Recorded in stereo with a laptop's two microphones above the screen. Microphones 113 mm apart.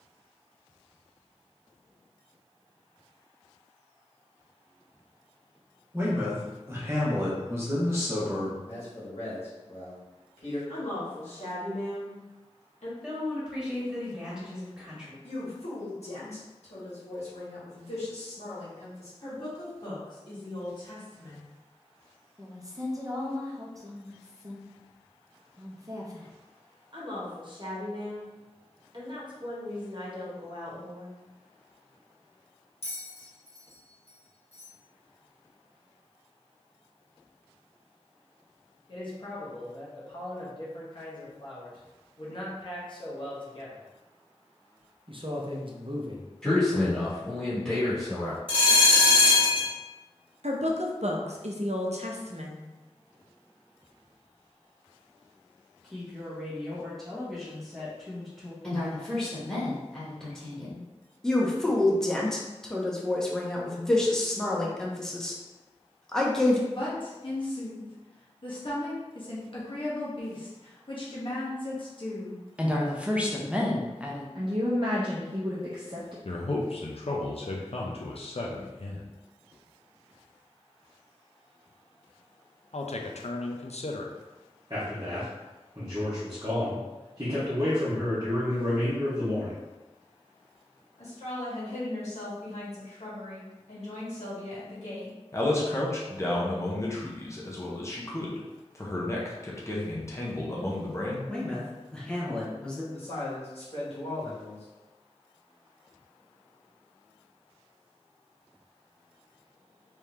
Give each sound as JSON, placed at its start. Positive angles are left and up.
{"t": 5.9, "sound": "a man speaking", "side_deg": -25, "distance_m": 1.1}
{"t": 8.7, "sound": "a man speaking", "side_deg": 65, "distance_m": 1.8}
{"t": 10.7, "sound": "a woman speaking", "side_deg": 75, "distance_m": 1.4}
{"t": 13.0, "sound": "a woman speaking", "side_deg": -10, "distance_m": 1.7}
{"t": 15.2, "sound": "a woman speaking", "side_deg": 75, "distance_m": 1.7}
{"t": 19.2, "sound": "a woman speaking", "side_deg": 40, "distance_m": 1.5}
{"t": 22.4, "sound": "a woman speaking", "side_deg": -30, "distance_m": 0.7}
{"t": 26.9, "sound": "a woman speaking", "side_deg": -45, "distance_m": 1.2}
{"t": 32.8, "sound": "a bell", "side_deg": 60, "distance_m": 1.5}
{"t": 38.9, "sound": "a man speaking", "side_deg": 45, "distance_m": 1.0}
{"t": 45.1, "sound": "a man speaking", "side_deg": -50, "distance_m": 0.6}
{"t": 46.4, "sound": "a man speaking", "side_deg": 5, "distance_m": 1.4}
{"t": 48.5, "sound": "a bell", "side_deg": -20, "distance_m": 1.6}
{"t": 50.4, "sound": "a woman speaking", "side_deg": -75, "distance_m": 0.6}
{"t": 55.8, "sound": "a woman speaking", "side_deg": 0, "distance_m": 1.3}
{"t": 58.6, "sound": "a woman speaking", "side_deg": 5, "distance_m": 1.7}
{"t": 61.2, "sound": "a woman speaking", "side_deg": 5, "distance_m": 0.9}
{"t": 66.7, "sound": "a woman speaking", "side_deg": 50, "distance_m": 1.0}
{"t": 72.6, "sound": "a woman speaking", "side_deg": -10, "distance_m": 0.6}
{"t": 74.3, "sound": "a woman speaking", "side_deg": -45, "distance_m": 0.5}
{"t": 76.2, "sound": "a man speaking", "side_deg": 60, "distance_m": 0.5}
{"t": 82.7, "sound": "a man speaking", "side_deg": 70, "distance_m": 0.5}
{"t": 84.7, "sound": "a man speaking", "side_deg": -35, "distance_m": 0.9}
{"t": 91.0, "sound": "a woman speaking", "side_deg": 70, "distance_m": 1.7}
{"t": 95.3, "sound": "a man speaking", "side_deg": 25, "distance_m": 0.7}
{"t": 101.3, "sound": "a man speaking", "side_deg": 10, "distance_m": 0.8}
{"t": 102.9, "sound": "a man speaking", "side_deg": 60, "distance_m": 1.8}